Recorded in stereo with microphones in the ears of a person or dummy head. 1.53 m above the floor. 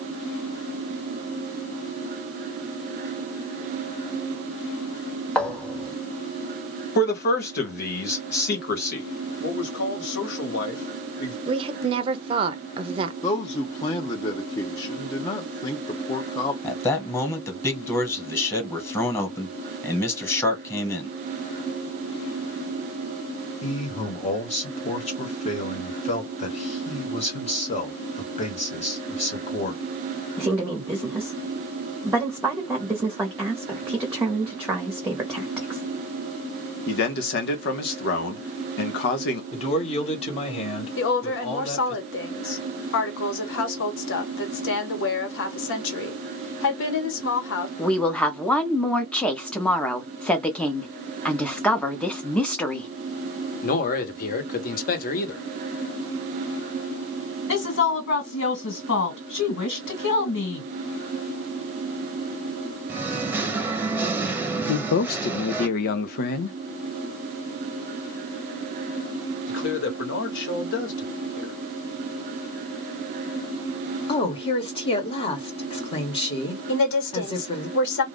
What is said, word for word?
For the first of these, secrecy. What was called social life. We had never thought of that. Those who planned the dedication did not think the poor cow... At that moment, the big doors of the shed were thrown open, and Mister Sharp came in. He whom all supports were failing felt that he was himself the basis of support. He seemed to mean business. But in spite of that business-like aspect, he determined to try his favorite tactics. He then descended from his throne, and causing... The door yielded to my hand. The older and more solid things, articles of household stuff that stand the wear of half a century, had been in a small house. We will have one more chase tomorrow, said the king, and discover this mystery. Nor, it appeared, could the inspector either. This is all Abraciosa's fault. She wished to kill me. You boasted, my dear young friend. Clear that Bernard Shaw does to me here. Oh, here is tea at last, exclaimed she. In the distance were some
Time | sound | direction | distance
5.3 | a thud | 5° left (ahead or behind) | 1.1 m
7.0 | a man speaking | 55° left (ahead or behind) | 1.1 m
9.4 | a man speaking | 70° left (ahead or behind) | 1.3 m
11.5 | a woman speaking | 35° right (ahead or behind) | 0.6 m
13.2 | a man speaking | 20° left (ahead or behind) | 0.5 m
16.6 | a man speaking | 15° left (ahead or behind) | 1.3 m
23.6 | a man speaking | 40° left (ahead or behind) | 1.1 m
30.4 | a woman speaking | 10° right (ahead or behind) | 0.9 m
36.9 | a man speaking | 65° left (ahead or behind) | 1.0 m
39.5 | a man speaking | 35° left (ahead or behind) | 1.2 m
41.0 | a woman speaking | 75° left (ahead or behind) | 1.4 m
47.8 | a woman speaking | 10° left (ahead or behind) | 0.7 m
53.6 | a man speaking | 55° left (ahead or behind) | 1.0 m
57.5 | a woman speaking | 85° left | 1.7 m
62.9 | singing | 10° right (ahead or behind) | 0.7 m
64.7 | a man speaking | 55° left (ahead or behind) | 0.6 m
69.5 | a man speaking | 75° left (ahead or behind) | 1.3 m
74.1 | a woman speaking | 35° left (ahead or behind) | 1.0 m
76.7 | a woman speaking | 75° left (ahead or behind) | 1.4 m